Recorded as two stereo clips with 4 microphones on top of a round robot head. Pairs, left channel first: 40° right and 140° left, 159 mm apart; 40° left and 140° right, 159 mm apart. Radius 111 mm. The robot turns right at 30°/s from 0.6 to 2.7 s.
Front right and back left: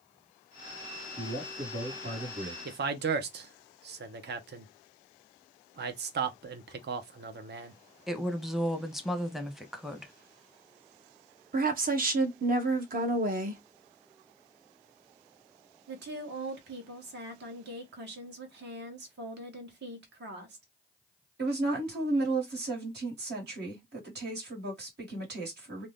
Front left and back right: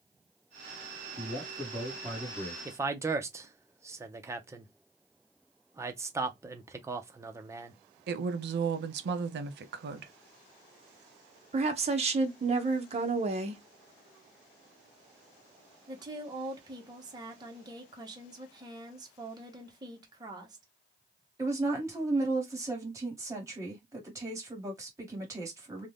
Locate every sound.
1.2 s a man speaking: 105° left, 1.6 m; by 2.5 s 145° left, 1.6 m
2.6 s a man speaking: 145° left, 0.6 m; by 7.8 s 150° left, 0.6 m
8.1 s a woman speaking: 135° right, 0.6 m
11.5 s a woman speaking: 170° left, 0.7 m
15.9 s a woman speaking: 155° left, 1.0 m
21.4 s a woman speaking: 150° left, 1.5 m